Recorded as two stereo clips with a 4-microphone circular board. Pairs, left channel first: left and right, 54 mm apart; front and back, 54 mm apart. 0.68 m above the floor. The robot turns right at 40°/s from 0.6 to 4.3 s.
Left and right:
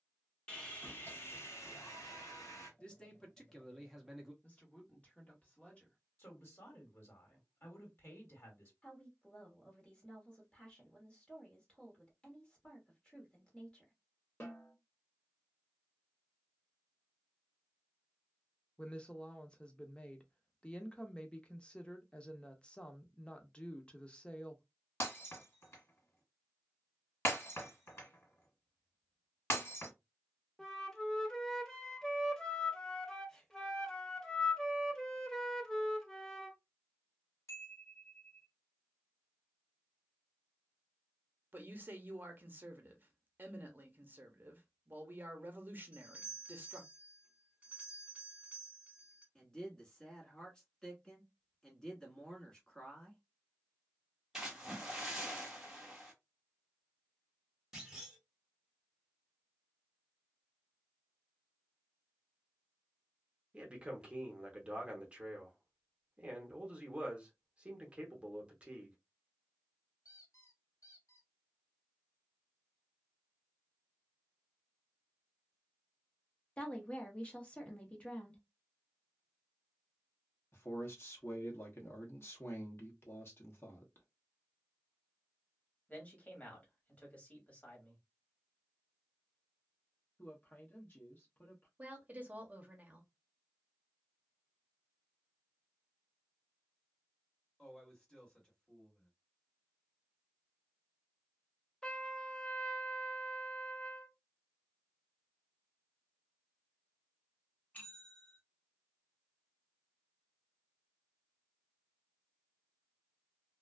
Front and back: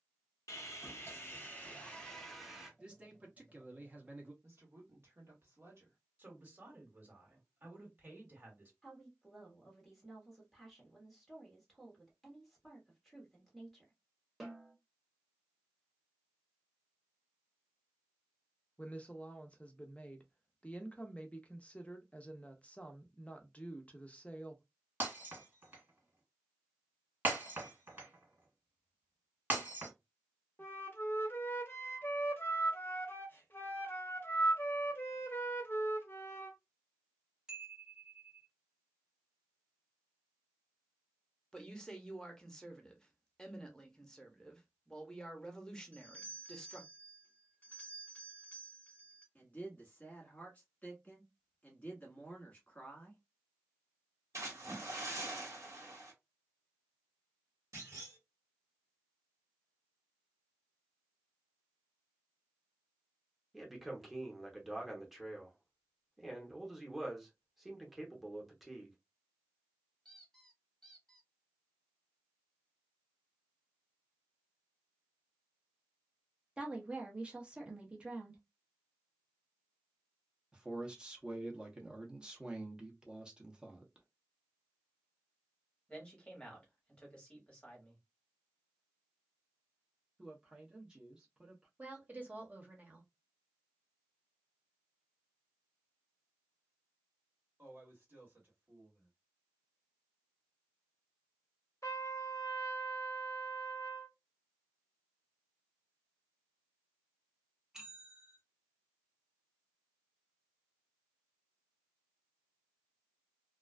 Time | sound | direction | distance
0.5 | sawing | 20° left | 0.9 m
2.8 | a man speaking | 130° left | 0.7 m
4.4 | a woman speaking | 145° left | 1.4 m
6.2 | a woman speaking | 125° left | 1.5 m
8.8 | a woman speaking | 80° left | 1.2 m
14.4 | a snare drum | 90° left | 1.2 m
18.8 | a woman speaking | 40° left | 0.5 m
25.0 | breaking glass | 130° left | 1.7 m
30.6 | a flute | 15° left | 0.6 m
37.5 | a chime | 105° left | 1.1 m
41.5 | a man speaking | 70° right | 0.7 m
45.9 | a doorbell | 45° right | 1.0 m
49.4 | a man speaking | 25° left | 1.3 m
54.3 | a splash | 175° right | 1.3 m
57.7 | a clunk | 175° right | 1.4 m
63.5 | a man speaking | 95° right | 0.9 m
70.0 | a squeak | 80° left | 0.5 m
76.6 | a woman speaking | 125° left | 0.8 m
80.5 | a man speaking | 110° left | 0.9 m
85.9 | a man speaking | 55° left | 1.4 m
90.2 | a woman speaking | 110° left | 0.6 m
91.8 | a woman speaking | 135° right | 0.8 m
97.6 | a man speaking | 160° left | 1.6 m
101.8 | a trumpet | 15° left | 0.6 m
107.7 | a bell | 110° left | 0.7 m